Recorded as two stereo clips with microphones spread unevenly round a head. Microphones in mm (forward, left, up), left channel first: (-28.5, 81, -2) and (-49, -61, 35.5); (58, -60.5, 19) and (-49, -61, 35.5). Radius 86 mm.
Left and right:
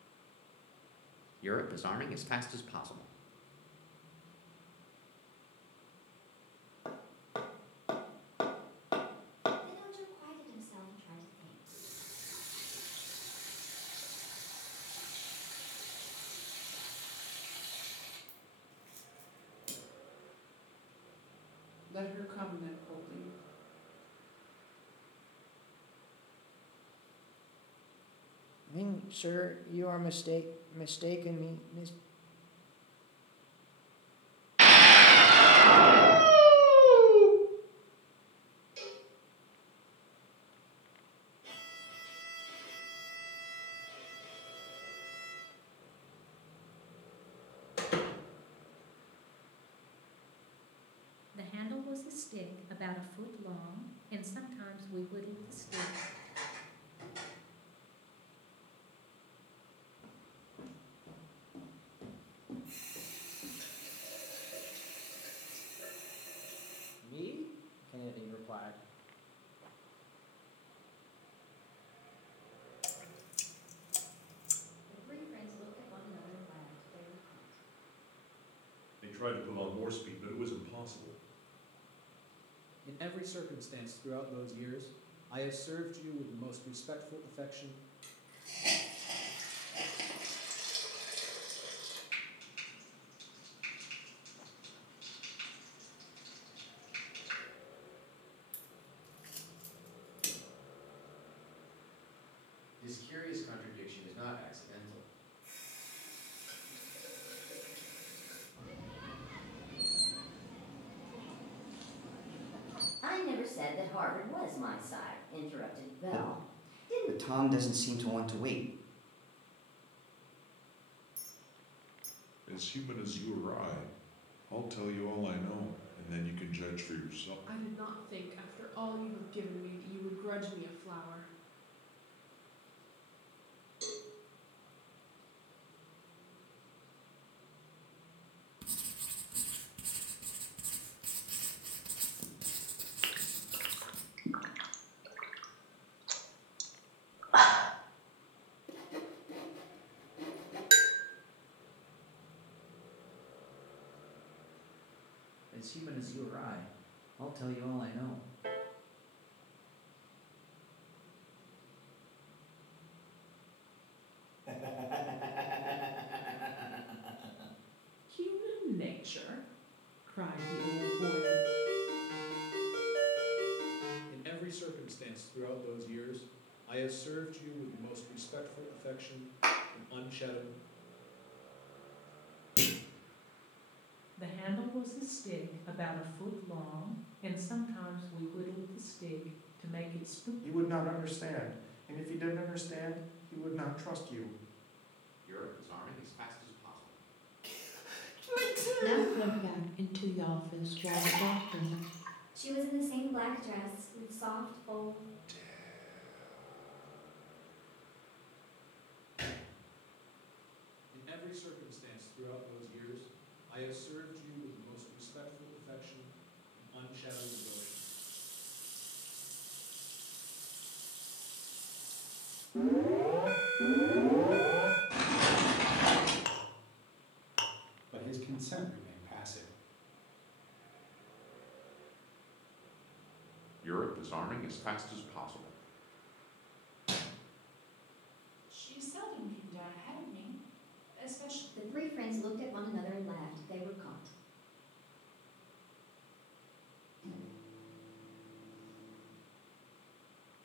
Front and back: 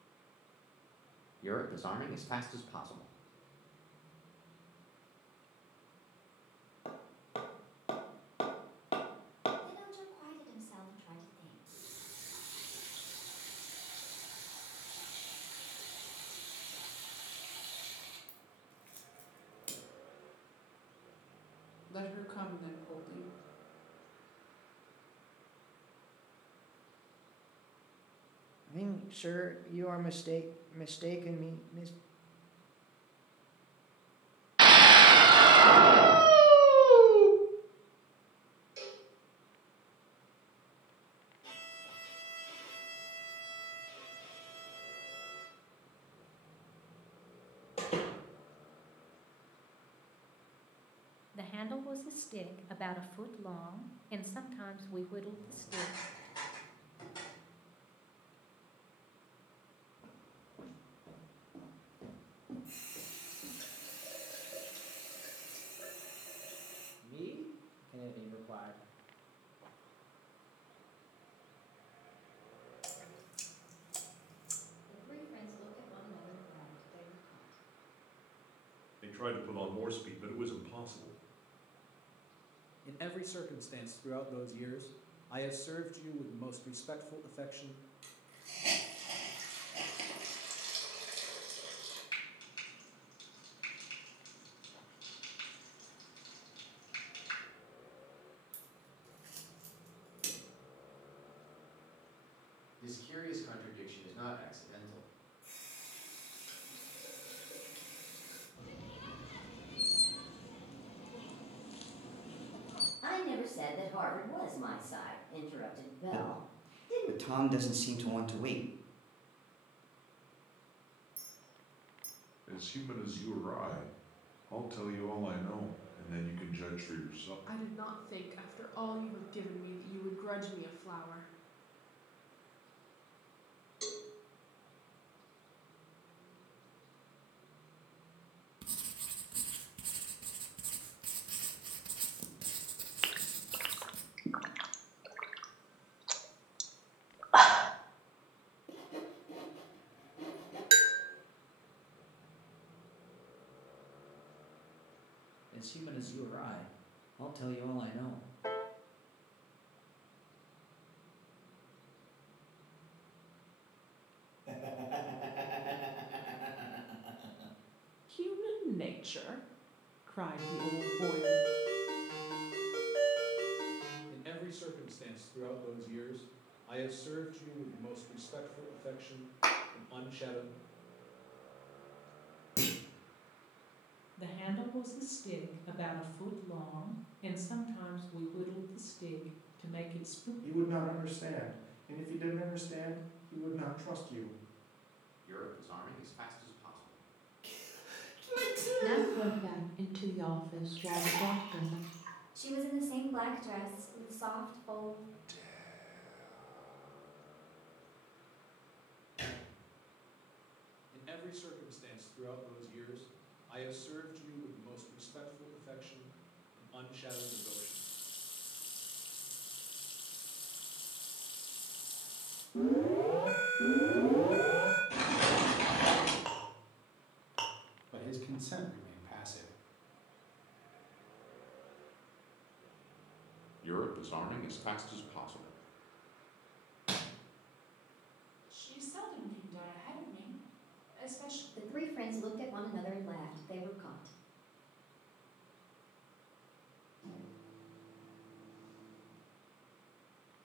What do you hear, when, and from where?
1.4 s a man speaking: 60° left, 0.7 m
6.8 s hammering: 10° left, 0.8 m
9.6 s a woman speaking: 50° right, 4 m
11.7 s a running tap: 160° right, 2.5 m
18.3 s scissors: 75° right, 1.8 m
21.9 s a woman speaking: 35° right, 1.5 m
28.7 s a man speaking: 75° left, 0.5 m
34.6 s a scream: 140° right, 1.3 m
38.8 s a cowbell: 125° right, 3.5 m
41.4 s a violin: 45° right, 3.5 m
47.8 s a door slam: 50° left, 1.0 m
51.3 s a woman speaking: 75° right, 0.9 m
55.3 s dishes clattering: 40° right, 3.5 m
60.0 s footsteps: 65° left, 1.4 m; by 63.6 s 150° left, 2.5 m
62.6 s a running tap: 60° right, 3.5 m
67.0 s a man speaking: 125° left, 0.9 m
72.8 s dripping: 80° left, 0.5 m
74.9 s a woman speaking: 20° right, 3 m
79.0 s a man speaking: 105° right, 1.8 m
82.8 s a man speaking: 25° right, 0.9 m
88.0 s a hiss: 155° right, 2.5 m
92.1 s frying: 40° right, 3.5 m
98.5 s scissors: 155° left, 2 m
102.8 s a man speaking: 45° right, 4 m
105.4 s a running tap: 20° right, 2.5 m
108.6 s a squeak: 20° right, 0.7 m
113.0 s a woman speaking: 25° left, 1.4 m
116.1 s a man speaking: 160° right, 1.3 m
121.2 s a clink: 110° right, 2.5 m
122.5 s a man speaking: 75° left, 1.1 m
127.5 s a woman speaking: 30° right, 0.8 m
133.8 s a cowbell: 90° right, 1.5 m
138.6 s writing: 145° right, 0.8 m
143.0 s a gasp: 95° right, 0.7 m
148.7 s sawing: 40° left, 1.1 m
150.7 s a bell: 155° right, 0.9 m
155.5 s a man speaking: 25° right, 0.9 m
158.4 s a piano: 55° right, 0.5 m
164.5 s laughter: 175° right, 2.5 m
168.1 s a woman speaking: 90° right, 0.8 m
170.4 s a ringtone: 55° right, 3.5 m
174.1 s a man speaking: 90° left, 1.2 m
179.4 s a clap: 50° right, 1.7 m
182.6 s a clunk: 60° left, 0.8 m
184.2 s a woman speaking: 5° left, 1.6 m
190.4 s a man speaking: 170° left, 2.5 m
195.2 s a man speaking: 135° right, 3 m
197.4 s a sneeze: 175° right, 1.4 m
198.8 s a woman speaking: 95° left, 1.3 m
200.8 s a splash: 160° left, 2.5 m
202.3 s a woman speaking: 135° right, 3.5 m
205.3 s whispering: 115° right, 1.4 m
209.2 s a thud: straight ahead, 2.5 m
210.9 s a man speaking: 95° right, 2.5 m
217.1 s a running tap: 35° right, 0.8 m
222.6 s an alarm: 10° right, 1.7 m
224.9 s crumpling: 10° left, 2.5 m
226.2 s a clink: 90° left, 0.7 m
227.9 s a man speaking: 145° right, 1.9 m
233.6 s a man speaking: straight ahead, 1.0 m
236.9 s crumpling: 115° right, 1.6 m
238.5 s a woman speaking: 135° right, 3.5 m
241.6 s a woman speaking: 65° right, 3 m
247.0 s a microwave: 135° right, 3.5 m